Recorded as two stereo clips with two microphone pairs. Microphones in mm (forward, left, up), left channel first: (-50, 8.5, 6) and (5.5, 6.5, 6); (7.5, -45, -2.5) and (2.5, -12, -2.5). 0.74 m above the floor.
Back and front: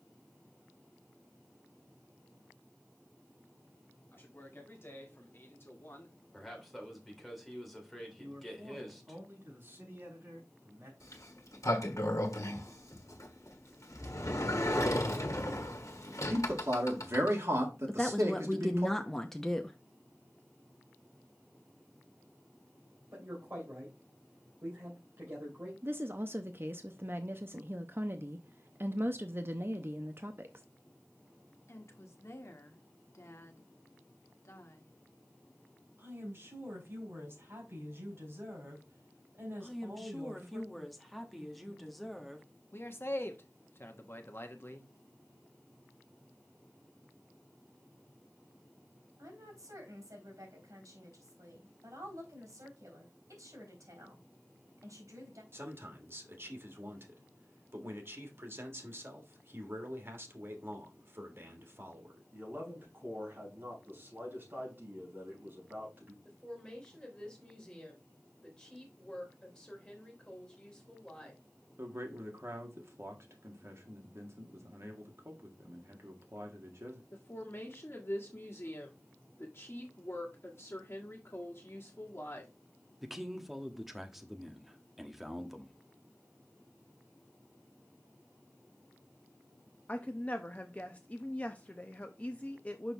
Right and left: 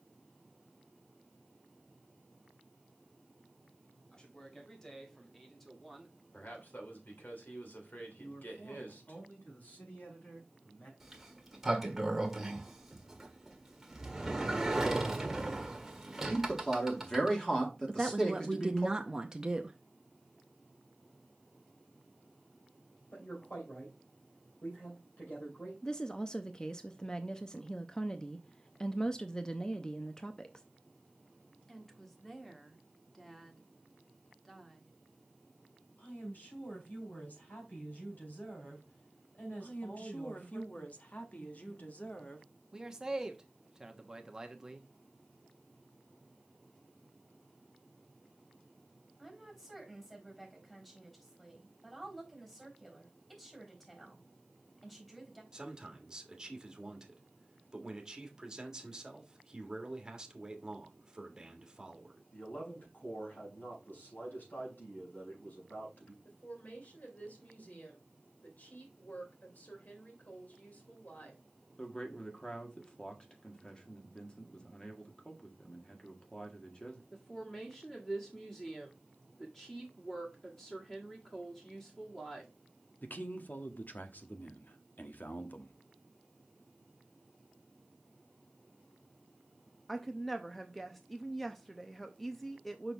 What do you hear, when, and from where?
4.1 s a man speaking: 140° right, 2.5 m; by 6.2 s 165° right, 1.7 m
6.3 s a man speaking: 95° right, 3 m
8.2 s a man speaking: 45° right, 5.5 m
11.0 s a sliding door: 175° right, 1.5 m
16.3 s a man speaking: 15° right, 2.0 m
17.9 s a woman speaking: 125° left, 0.7 m
23.1 s a man speaking: 45° right, 3 m
25.8 s a woman speaking: 25° right, 0.6 m
31.7 s a woman speaking: 155° right, 1.4 m
36.0 s a woman speaking: 45° right, 4 m
39.6 s a woman speaking: 95° right, 1.4 m
42.7 s a man speaking: 170° left, 1.1 m
49.2 s a woman speaking: 5° left, 3.5 m
55.5 s a man speaking: 35° left, 1.5 m
62.3 s a man speaking: 50° right, 4.5 m
66.2 s a woman speaking: 105° right, 3 m
71.8 s a man speaking: 20° right, 1.7 m
77.1 s a woman speaking: 140° right, 2.0 m
83.0 s a man speaking: 90° right, 1.0 m
89.9 s a woman speaking: 150° right, 0.6 m